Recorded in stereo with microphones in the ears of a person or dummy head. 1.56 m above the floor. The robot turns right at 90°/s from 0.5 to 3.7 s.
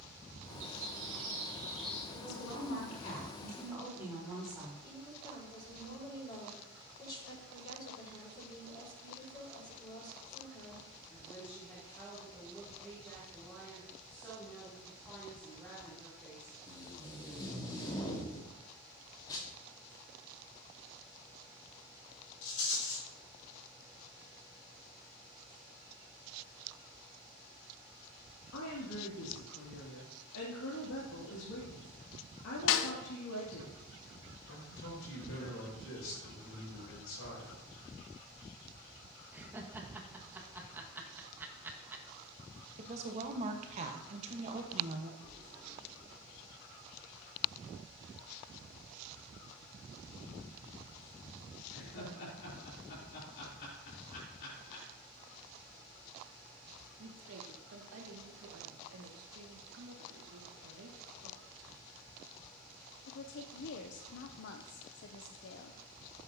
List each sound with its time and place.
0.6 s a bird: 115° right, 4 m; by 2.0 s 15° left, 4 m
2.1 s a woman speaking: 50° left, 4 m; by 4.7 s 170° right, 4 m
4.8 s a woman speaking: 30° left (ahead or behind), 5 m
11.1 s a woman speaking: 10° left (ahead or behind), 3 m
16.7 s tape being pulled: 20° left (ahead or behind), 1.5 m
22.4 s a rattle: 70° left (ahead or behind), 5.5 m
28.5 s a woman speaking: 80° left, 2.5 m
32.7 s a snare drum: 70° left (ahead or behind), 0.9 m
34.5 s a man speaking: 70° left (ahead or behind), 5.5 m
39.3 s laughter: 15° right (ahead or behind), 1.8 m
42.8 s a woman speaking: 40° right (ahead or behind), 1.3 m
45.2 s a splash: 15° left (ahead or behind), 2.5 m
51.7 s laughter: 65° left (ahead or behind), 3.5 m
57.0 s a woman speaking: 80° right, 1.7 m
63.1 s a woman speaking: 60° left (ahead or behind), 0.7 m